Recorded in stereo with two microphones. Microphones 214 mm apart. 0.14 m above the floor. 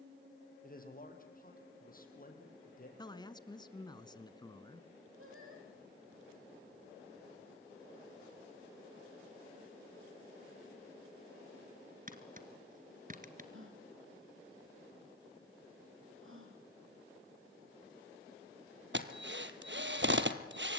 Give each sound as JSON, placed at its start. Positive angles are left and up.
{"t": 0.6, "sound": "a man speaking", "side_deg": 40, "distance_m": 4.5}
{"t": 3.0, "sound": "a man speaking", "side_deg": 20, "distance_m": 1.4}
{"t": 5.2, "sound": "singing", "side_deg": -80, "distance_m": 5.5}
{"t": 12.1, "sound": "tapping", "side_deg": -40, "distance_m": 2.0}
{"t": 13.5, "sound": "a gasp", "side_deg": -70, "distance_m": 5.5}
{"t": 18.9, "sound": "a drill", "side_deg": -60, "distance_m": 1.5}